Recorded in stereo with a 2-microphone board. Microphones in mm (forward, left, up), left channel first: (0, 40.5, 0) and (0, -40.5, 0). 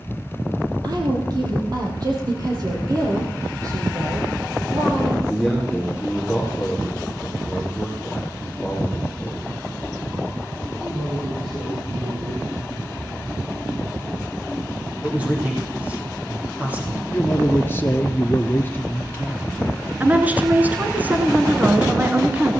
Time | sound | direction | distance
0.8 | a woman speaking | 55° right (ahead or behind) | 3.5 m
5.3 | a man speaking | 10° right (ahead or behind) | 3.5 m
10.8 | a man speaking | 80° right | 8.5 m
15.0 | a man speaking | 20° right (ahead or behind) | 4 m
17.1 | a man speaking | 25° left (ahead or behind) | 1.5 m
20.0 | a woman speaking | 20° right (ahead or behind) | 1.2 m